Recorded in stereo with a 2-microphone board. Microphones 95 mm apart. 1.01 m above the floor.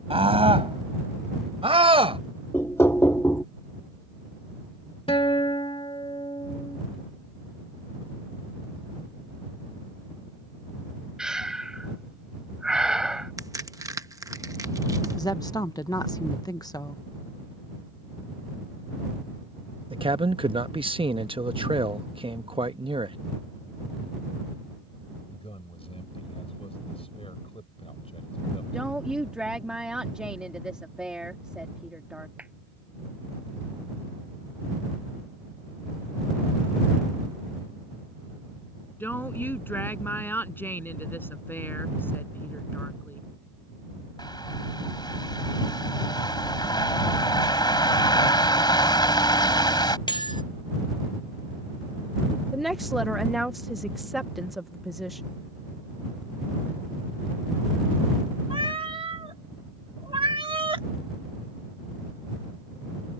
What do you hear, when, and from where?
0.1 s a scream: 75° right (ahead or behind)
2.5 s knocking: 25° left (ahead or behind)
5.1 s a guitar: 65° left (ahead or behind)
11.2 s breathing: 5° right (ahead or behind)
13.4 s a crack: 35° right (ahead or behind)
15.2 s a woman speaking: 40° left (ahead or behind)
19.9 s a man speaking: 65° right (ahead or behind)
25.3 s a man speaking: 85° left
28.7 s a woman speaking: 10° right (ahead or behind)
32.4 s a clap: 15° right (ahead or behind)
39.0 s a woman speaking: 20° left (ahead or behind)
44.2 s a bird: 45° left (ahead or behind)
50.1 s a bell: 50° left (ahead or behind)
52.5 s a woman speaking: centre (ahead or behind)
58.5 s a cat meowing: 60° right (ahead or behind)